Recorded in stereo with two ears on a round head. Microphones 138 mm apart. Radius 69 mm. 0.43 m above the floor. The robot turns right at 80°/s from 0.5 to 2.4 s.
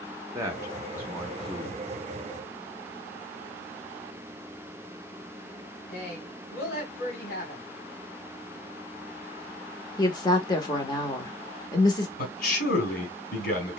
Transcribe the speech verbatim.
That is a smart move. Hey, we'll let Bertie have him. He had sat there for an hour, and Missus But surely, began the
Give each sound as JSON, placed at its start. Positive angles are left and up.
{"t": 0.3, "sound": "a man speaking", "side_deg": -25, "distance_m": 1.3}
{"t": 5.9, "sound": "a woman speaking", "side_deg": 60, "distance_m": 2.5}
{"t": 10.0, "sound": "a woman speaking", "side_deg": 25, "distance_m": 1.0}
{"t": 12.2, "sound": "a man speaking", "side_deg": 60, "distance_m": 3.5}